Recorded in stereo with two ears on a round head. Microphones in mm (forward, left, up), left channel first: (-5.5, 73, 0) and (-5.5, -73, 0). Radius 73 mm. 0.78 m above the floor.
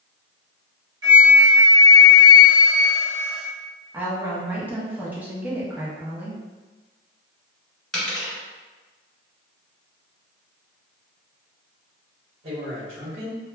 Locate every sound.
1.0 s a flute: 25° right (ahead or behind), 1.2 m
3.9 s a woman speaking: 10° right (ahead or behind), 0.7 m
7.9 s a dropped coin: centre (ahead or behind), 1.3 m
12.4 s a man speaking: 40° right (ahead or behind), 1.1 m